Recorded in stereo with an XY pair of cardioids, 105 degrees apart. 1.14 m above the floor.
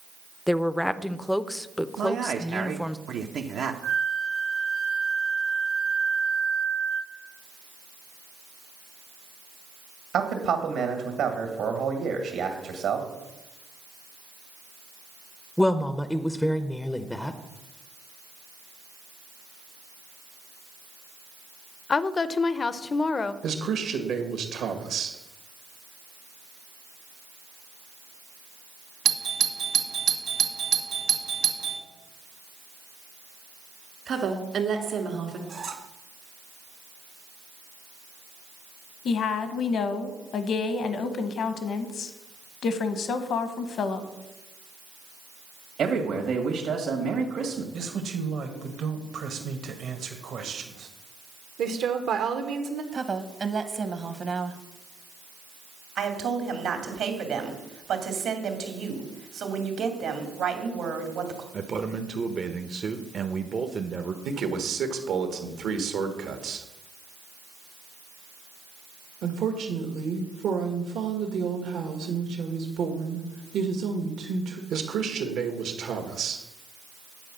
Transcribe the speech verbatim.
They were wrapped in cloaks, but cloaks My eyes, and Harry. uniforms... What do you think of that? How could Papa manage without her for a whole year, she asked herself. Well, Mama, it was very nearly that. I will go to my house tomorrow. His Christian name was Thomas. Cover and let simmer halfen. He had, we know, a gay and open countenance, differing so far from Philip. Everywhere they wished us a Merry Christmas. It's what you like, but don't press me to answer questions. They strove by all the means in the cover and let simmer half an hour. I have told him not to pay for them, but to send them to you. So when you get them, write in word what the... I put him into a bathing suit, and we both endeavored. I think it was six bullets and three sword cuts. Unfortunately, for I am fond of the old house in which I was born, it is only too true. His Christian name was Thomas.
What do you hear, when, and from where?
0.5 s a woman speaking: 10° left, 0.5 m
2.0 s a man speaking: 65° right, 0.9 m
3.8 s a flute: 65° right, 1.7 m
10.1 s a man speaking: 65° right, 2.5 m
15.6 s a woman speaking: 15° left, 0.6 m
21.9 s a woman speaking: 40° left, 0.6 m
23.4 s a man speaking: 60° right, 1.7 m
29.1 s a doorbell: 55° right, 1.9 m
34.1 s a woman speaking: 55° right, 2 m
35.5 s a squeak: 50° right, 1.7 m
39.0 s a woman speaking: 70° left, 1.0 m
45.8 s a man speaking: 55° right, 1.7 m
47.7 s a man speaking: 55° right, 1.4 m
51.6 s a woman speaking: 65° right, 1.3 m
52.9 s a woman speaking: 35° right, 1.1 m
56.0 s a woman speaking: 65° right, 2 m
61.5 s a man speaking: 35° right, 0.8 m
64.2 s a man speaking: 70° right, 1.6 m
69.2 s a woman speaking: 70° right, 1.7 m
74.7 s a man speaking: 70° right, 1.6 m